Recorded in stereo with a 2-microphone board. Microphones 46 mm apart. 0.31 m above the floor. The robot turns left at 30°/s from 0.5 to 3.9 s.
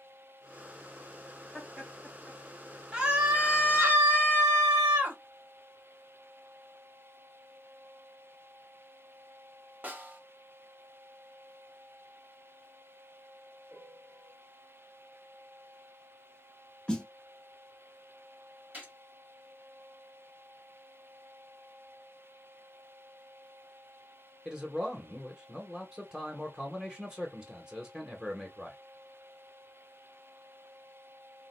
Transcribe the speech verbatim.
It is a wrong which no lapse of time or combination of circumstances can ever make right.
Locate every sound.
1.5 s laughter: 5° right (ahead or behind), 1.7 m; by 2.4 s 25° right (ahead or behind), 1.7 m
2.9 s a scream: 20° right (ahead or behind), 1.4 m; by 5.2 s 40° right (ahead or behind), 1.4 m
9.8 s a snare drum: 35° right (ahead or behind), 0.9 m
13.7 s a piano: 35° right (ahead or behind), 2.5 m
16.9 s a snare drum: 15° left (ahead or behind), 0.7 m
18.7 s a gunshot: 35° right (ahead or behind), 1.6 m
24.4 s a man speaking: 15° right (ahead or behind), 0.9 m